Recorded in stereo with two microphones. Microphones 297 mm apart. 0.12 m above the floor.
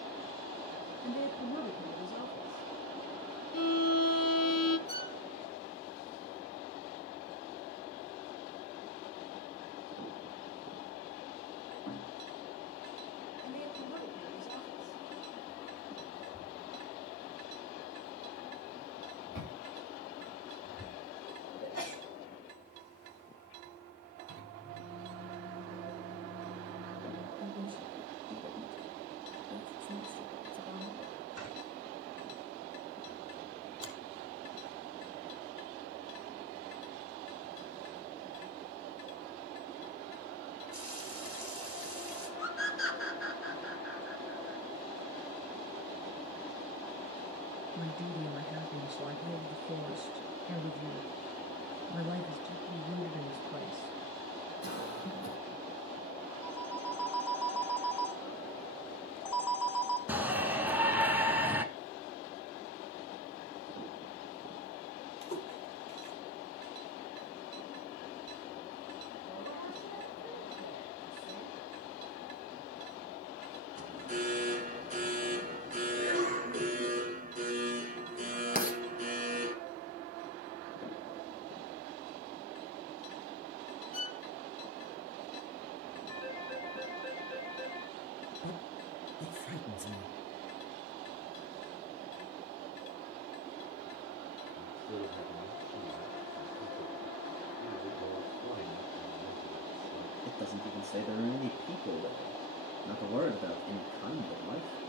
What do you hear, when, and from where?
1.0 s a woman speaking: 30° left (ahead or behind), 1.4 m
3.5 s a violin: 55° left (ahead or behind), 0.8 m
4.9 s a violin: 30° right (ahead or behind), 1.2 m
11.9 s knocking: 65° left (ahead or behind), 7 m
13.4 s a woman speaking: 25° left (ahead or behind), 3 m
16.3 s a thud: 65° left (ahead or behind), 7.5 m
21.6 s a sneeze: 55° left (ahead or behind), 6 m
24.3 s a microwave: 45° left (ahead or behind), 7.5 m
27.4 s a woman speaking: 15° right (ahead or behind), 1.7 m
31.4 s snoring: 55° left (ahead or behind), 5 m
33.8 s a finger snap: 10° right (ahead or behind), 2.5 m
40.7 s frying: 50° right (ahead or behind), 2 m
42.4 s a scream: 45° left (ahead or behind), 2.5 m
47.8 s a woman speaking: 5° right (ahead or behind), 1.6 m
54.6 s a cough: 35° left (ahead or behind), 4 m
56.4 s a phone ringing: 5° right (ahead or behind), 2.5 m
60.1 s a shout: 5° right (ahead or behind), 1.1 m
65.2 s a splash: 35° left (ahead or behind), 3.5 m
69.3 s a woman speaking: 60° left (ahead or behind), 3 m
73.8 s an alarm: 30° right (ahead or behind), 1.0 m
78.5 s writing: 25° left (ahead or behind), 1.8 m
83.9 s a violin: 25° left (ahead or behind), 0.7 m
86.1 s a phone ringing: 60° left (ahead or behind), 6.5 m
88.4 s a man speaking: 35° left (ahead or behind), 1.4 m
94.5 s a man speaking: 65° left (ahead or behind), 7 m
100.2 s a man speaking: 10° right (ahead or behind), 1.8 m